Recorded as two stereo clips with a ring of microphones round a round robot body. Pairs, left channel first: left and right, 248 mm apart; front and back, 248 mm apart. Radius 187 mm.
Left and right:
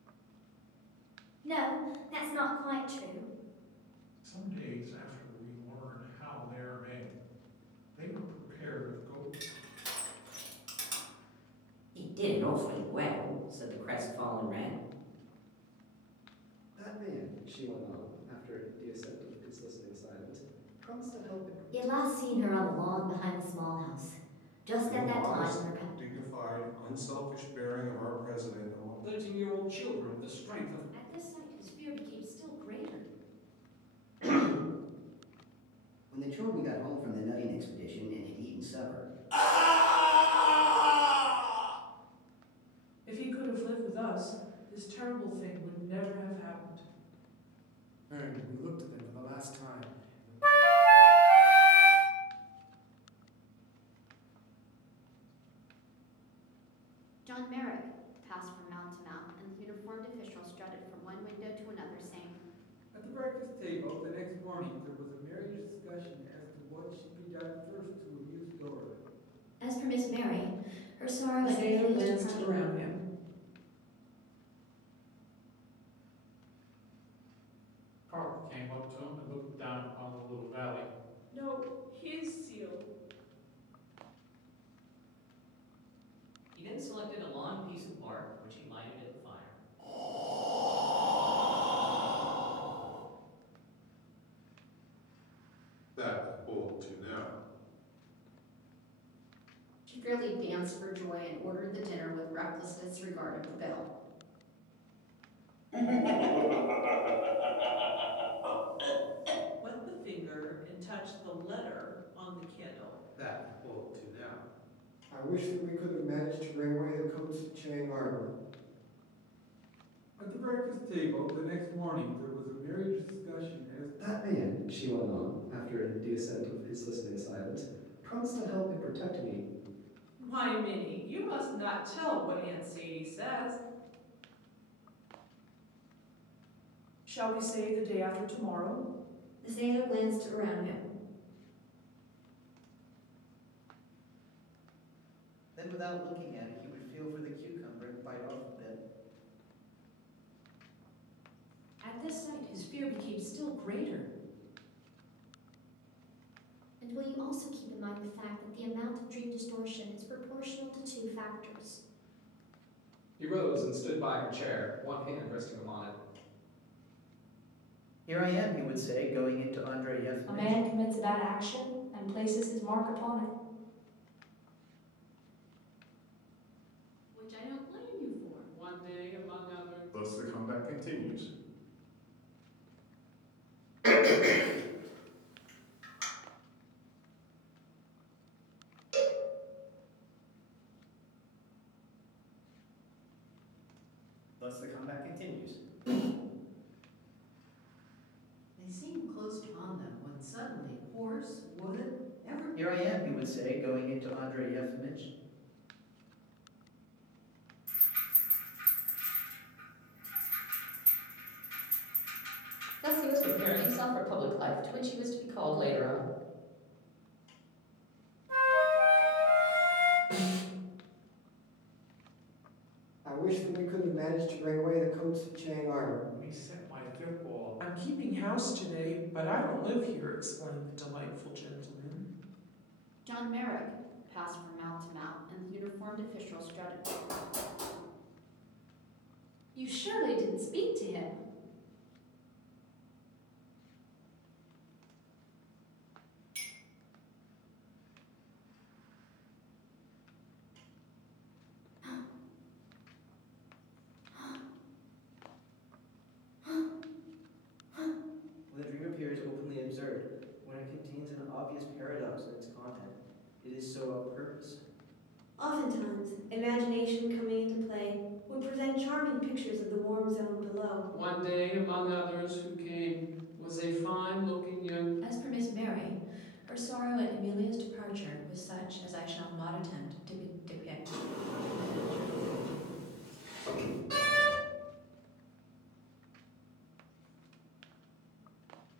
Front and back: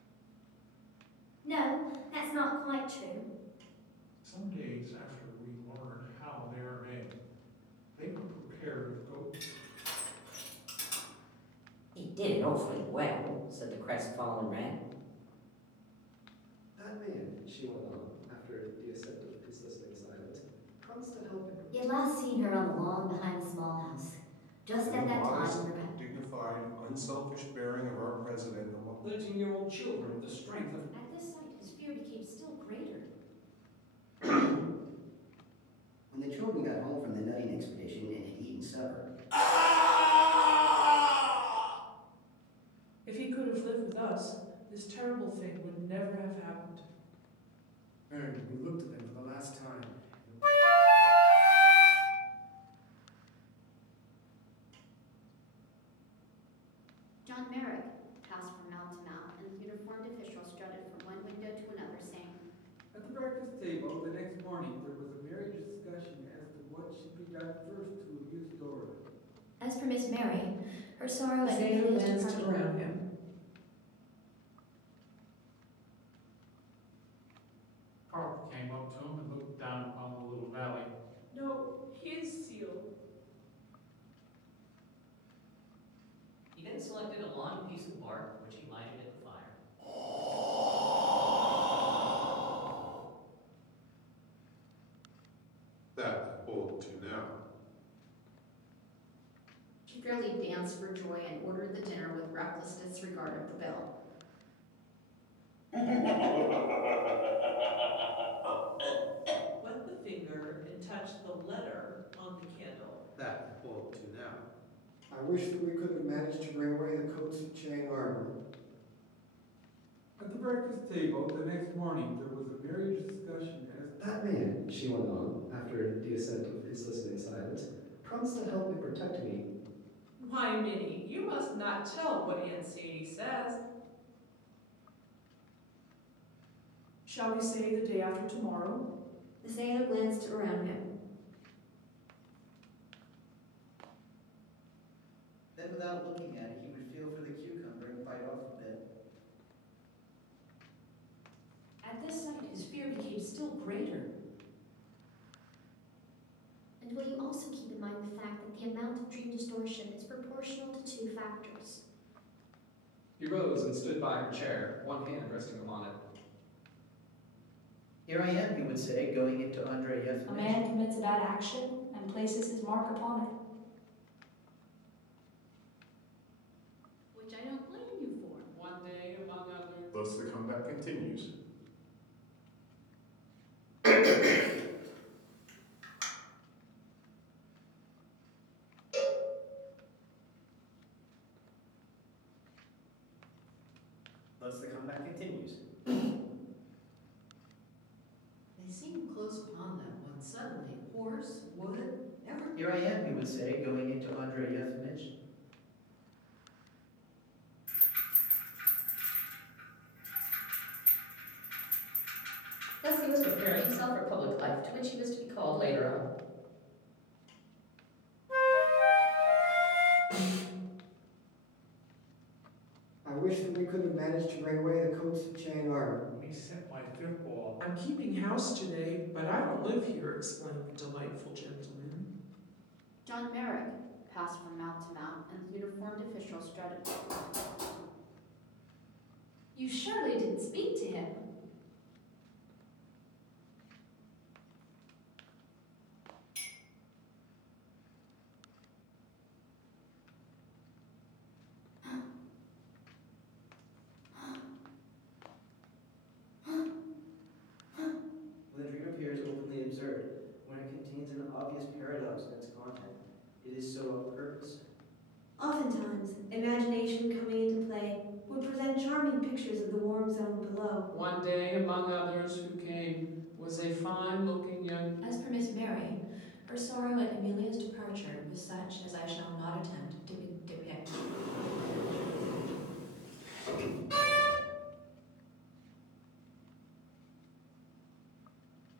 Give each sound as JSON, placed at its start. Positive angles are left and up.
{"t": 1.4, "sound": "a woman speaking", "azimuth_deg": -30, "distance_m": 1.8}
{"t": 4.2, "sound": "a man speaking", "azimuth_deg": -75, "distance_m": 1.9}
{"t": 9.3, "sound": "crushing", "azimuth_deg": -45, "distance_m": 1.7}
{"t": 11.9, "sound": "a man speaking", "azimuth_deg": -75, "distance_m": 1.1}
{"t": 16.8, "sound": "a man speaking", "azimuth_deg": -45, "distance_m": 1.9}
{"t": 21.7, "sound": "a woman speaking", "azimuth_deg": -30, "distance_m": 1.9}
{"t": 24.9, "sound": "a man speaking", "azimuth_deg": 110, "distance_m": 0.7}
{"t": 29.0, "sound": "a man speaking", "azimuth_deg": -15, "distance_m": 1.5}
{"t": 30.9, "sound": "a woman speaking", "azimuth_deg": -20, "distance_m": 1.6}
{"t": 34.2, "sound": "a cough", "azimuth_deg": -110, "distance_m": 0.7}
{"t": 36.1, "sound": "a man speaking", "azimuth_deg": -135, "distance_m": 1.5}
{"t": 39.3, "sound": "a scream", "azimuth_deg": 20, "distance_m": 0.9}
{"t": 43.1, "sound": "a woman speaking", "azimuth_deg": 135, "distance_m": 0.8}
{"t": 48.1, "sound": "a man speaking", "azimuth_deg": -30, "distance_m": 0.7}
{"t": 50.4, "sound": "a flute", "azimuth_deg": 5, "distance_m": 0.6}
{"t": 57.3, "sound": "a woman speaking", "azimuth_deg": 5, "distance_m": 0.7}
{"t": 62.9, "sound": "a man speaking", "azimuth_deg": -80, "distance_m": 0.8}
{"t": 69.6, "sound": "a woman speaking", "azimuth_deg": 105, "distance_m": 0.8}
{"t": 71.4, "sound": "a woman speaking", "azimuth_deg": -60, "distance_m": 0.9}
{"t": 78.1, "sound": "a man speaking", "azimuth_deg": -60, "distance_m": 1.6}
{"t": 81.3, "sound": "a woman speaking", "azimuth_deg": -135, "distance_m": 0.9}
{"t": 86.5, "sound": "a man speaking", "azimuth_deg": -90, "distance_m": 1.6}
{"t": 89.8, "sound": "breathing", "azimuth_deg": -135, "distance_m": 1.1}
{"t": 96.0, "sound": "a man speaking", "azimuth_deg": 95, "distance_m": 0.7}
{"t": 99.9, "sound": "a woman speaking", "azimuth_deg": -70, "distance_m": 1.5}
{"t": 105.7, "sound": "laughter", "azimuth_deg": -20, "distance_m": 1.5}
{"t": 109.6, "sound": "a woman speaking", "azimuth_deg": -65, "distance_m": 1.6}
{"t": 113.2, "sound": "a man speaking", "azimuth_deg": 85, "distance_m": 1.4}
{"t": 115.1, "sound": "a man speaking", "azimuth_deg": 160, "distance_m": 1.2}
{"t": 120.2, "sound": "a man speaking", "azimuth_deg": -125, "distance_m": 1.0}
{"t": 124.0, "sound": "a man speaking", "azimuth_deg": -90, "distance_m": 1.7}
{"t": 130.2, "sound": "a woman speaking", "azimuth_deg": -160, "distance_m": 0.8}
{"t": 137.1, "sound": "a woman speaking", "azimuth_deg": -30, "distance_m": 1.5}
{"t": 139.4, "sound": "a woman speaking", "azimuth_deg": -80, "distance_m": 1.5}
{"t": 145.6, "sound": "a man speaking", "azimuth_deg": -15, "distance_m": 1.2}
{"t": 151.8, "sound": "a woman speaking", "azimuth_deg": -45, "distance_m": 1.9}
{"t": 156.8, "sound": "a woman speaking", "azimuth_deg": -100, "distance_m": 0.7}
{"t": 163.2, "sound": "a man speaking", "azimuth_deg": -35, "distance_m": 1.3}
{"t": 168.1, "sound": "a man speaking", "azimuth_deg": 15, "distance_m": 0.8}
{"t": 170.3, "sound": "a woman speaking", "azimuth_deg": 40, "distance_m": 1.1}
{"t": 177.1, "sound": "a woman speaking", "azimuth_deg": 100, "distance_m": 0.7}
{"t": 178.5, "sound": "a woman speaking", "azimuth_deg": 170, "distance_m": 0.9}
{"t": 179.9, "sound": "a man speaking", "azimuth_deg": 40, "distance_m": 0.8}
{"t": 183.8, "sound": "throat clearing", "azimuth_deg": -140, "distance_m": 0.5}
{"t": 188.9, "sound": "a cowbell", "azimuth_deg": -70, "distance_m": 0.8}
{"t": 194.4, "sound": "a man speaking", "azimuth_deg": -100, "distance_m": 0.6}
{"t": 195.9, "sound": "a whoosh", "azimuth_deg": -100, "distance_m": 0.8}
{"t": 198.6, "sound": "a woman speaking", "azimuth_deg": -155, "distance_m": 0.7}
{"t": 202.6, "sound": "a man speaking", "azimuth_deg": -10, "distance_m": 1.2}
{"t": 207.7, "sound": "a rattle", "azimuth_deg": -85, "distance_m": 1.9}
{"t": 212.8, "sound": "a woman speaking", "azimuth_deg": -25, "distance_m": 1.0}
{"t": 218.3, "sound": "a flute", "azimuth_deg": -90, "distance_m": 0.7}
{"t": 220.1, "sound": "a snare drum", "azimuth_deg": -55, "distance_m": 1.9}
{"t": 223.0, "sound": "a man speaking", "azimuth_deg": -35, "distance_m": 1.6}
{"t": 226.1, "sound": "a man speaking", "azimuth_deg": -35, "distance_m": 0.9}
{"t": 227.6, "sound": "a woman speaking", "azimuth_deg": 10, "distance_m": 0.9}
{"t": 233.1, "sound": "a woman speaking", "azimuth_deg": -55, "distance_m": 0.7}
{"t": 236.8, "sound": "running footsteps", "azimuth_deg": -30, "distance_m": 1.3}
{"t": 239.6, "sound": "a woman speaking", "azimuth_deg": -45, "distance_m": 2.0}
{"t": 246.3, "sound": "a clink", "azimuth_deg": -65, "distance_m": 1.9}
{"t": 251.8, "sound": "a gasp", "azimuth_deg": -30, "distance_m": 1.6}
{"t": 258.5, "sound": "a man speaking", "azimuth_deg": -45, "distance_m": 2.0}
{"t": 265.4, "sound": "a woman speaking", "azimuth_deg": -40, "distance_m": 1.3}
{"t": 270.9, "sound": "a woman speaking", "azimuth_deg": 70, "distance_m": 1.0}
{"t": 275.0, "sound": "a woman speaking", "azimuth_deg": -5, "distance_m": 1.3}
{"t": 280.9, "sound": "a sliding door", "azimuth_deg": -40, "distance_m": 1.5}
{"t": 283.9, "sound": "a door slam", "azimuth_deg": -60, "distance_m": 1.8}